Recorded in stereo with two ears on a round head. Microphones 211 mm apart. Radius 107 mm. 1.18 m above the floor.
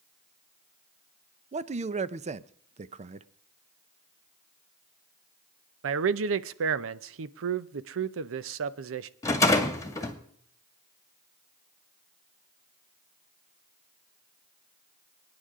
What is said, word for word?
What do you represent? They cried. By rigid experiments, he proved the truth of this supposition.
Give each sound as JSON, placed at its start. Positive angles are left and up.
{"t": 1.5, "sound": "a man speaking", "side_deg": -30, "distance_m": 0.7}
{"t": 5.8, "sound": "a man speaking", "side_deg": -60, "distance_m": 0.7}
{"t": 9.2, "sound": "a rattle", "side_deg": 15, "distance_m": 2.0}